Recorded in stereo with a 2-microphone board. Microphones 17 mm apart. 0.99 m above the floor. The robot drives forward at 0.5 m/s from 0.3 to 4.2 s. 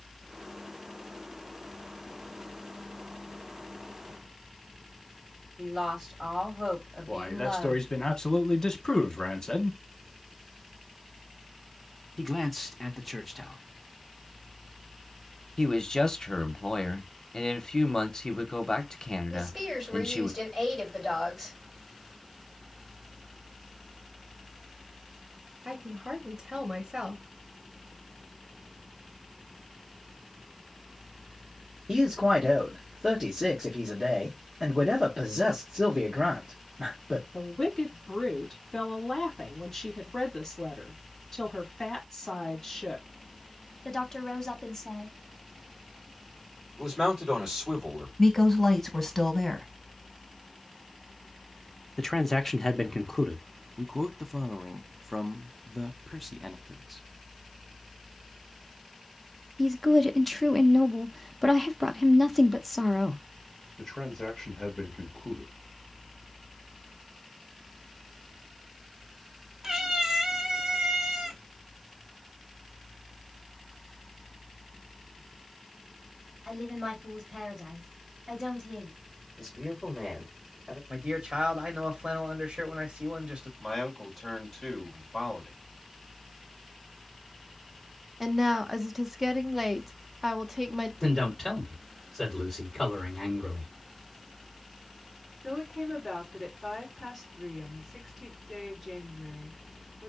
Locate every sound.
5.6 s a woman speaking: 20° right (ahead or behind), 2.5 m
7.1 s a man speaking: 40° left (ahead or behind), 0.9 m
12.2 s a man speaking: 5° left (ahead or behind), 0.9 m
15.6 s a man speaking: 40° left (ahead or behind), 0.7 m
19.3 s a woman speaking: 5° left (ahead or behind), 3.5 m
25.6 s a woman speaking: 50° right (ahead or behind), 0.9 m
31.9 s a man speaking: 15° right (ahead or behind), 1.1 m
37.3 s a woman speaking: 25° left (ahead or behind), 1.7 m
43.9 s a woman speaking: 30° left (ahead or behind), 1.1 m
46.8 s a man speaking: 5° right (ahead or behind), 3 m
48.2 s a woman speaking: 10° left (ahead or behind), 0.9 m
52.0 s a man speaking: 15° left (ahead or behind), 0.6 m
53.8 s a man speaking: centre (ahead or behind), 0.5 m
59.6 s a woman speaking: 5° left (ahead or behind), 0.6 m
63.8 s a man speaking: 15° left (ahead or behind), 1.1 m
69.6 s a cat meowing: 30° right (ahead or behind), 1.1 m
76.5 s a woman speaking: 20° right (ahead or behind), 2.5 m
79.4 s a man speaking: 5° left (ahead or behind), 3.5 m
80.9 s a man speaking: 65° right (ahead or behind), 1.4 m
83.6 s a man speaking: 5° left (ahead or behind), 1.9 m
88.2 s a woman speaking: 10° right (ahead or behind), 0.5 m
91.0 s a man speaking: 5° left (ahead or behind), 3 m
95.4 s a woman speaking: 5° right (ahead or behind), 3.5 m